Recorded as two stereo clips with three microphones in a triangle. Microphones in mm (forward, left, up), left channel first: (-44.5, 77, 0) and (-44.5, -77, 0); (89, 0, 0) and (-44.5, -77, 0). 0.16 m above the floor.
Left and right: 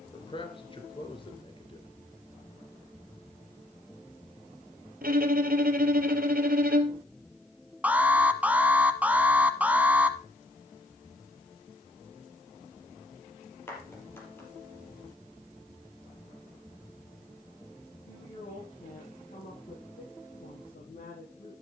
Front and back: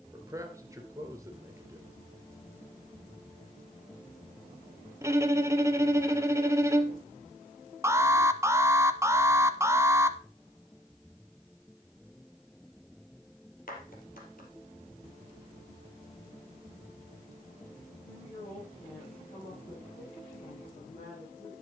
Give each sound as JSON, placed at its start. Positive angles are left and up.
{"t": 0.1, "sound": "a man speaking", "azimuth_deg": 140, "distance_m": 2.5}
{"t": 5.0, "sound": "a violin", "azimuth_deg": -80, "distance_m": 0.8}
{"t": 7.8, "sound": "an alarm", "azimuth_deg": -145, "distance_m": 0.8}
{"t": 13.7, "sound": "a clap", "azimuth_deg": 15, "distance_m": 3.5}
{"t": 18.1, "sound": "a woman speaking", "azimuth_deg": 65, "distance_m": 5.0}